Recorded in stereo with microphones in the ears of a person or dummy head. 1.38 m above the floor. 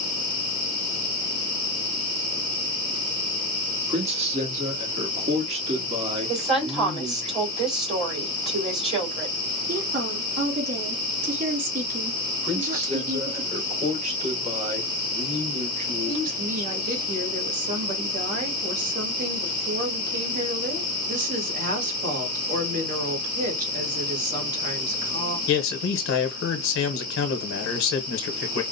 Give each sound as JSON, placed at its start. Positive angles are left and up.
{"t": 3.9, "sound": "a man speaking", "side_deg": -40, "distance_m": 1.5}
{"t": 6.3, "sound": "a woman speaking", "side_deg": -30, "distance_m": 3.0}
{"t": 9.7, "sound": "a woman speaking", "side_deg": -55, "distance_m": 2.0}
{"t": 12.4, "sound": "a man speaking", "side_deg": -40, "distance_m": 3.0}
{"t": 16.1, "sound": "a woman speaking", "side_deg": -50, "distance_m": 1.7}
{"t": 21.1, "sound": "a woman speaking", "side_deg": -50, "distance_m": 1.7}
{"t": 25.5, "sound": "a man speaking", "side_deg": 65, "distance_m": 1.0}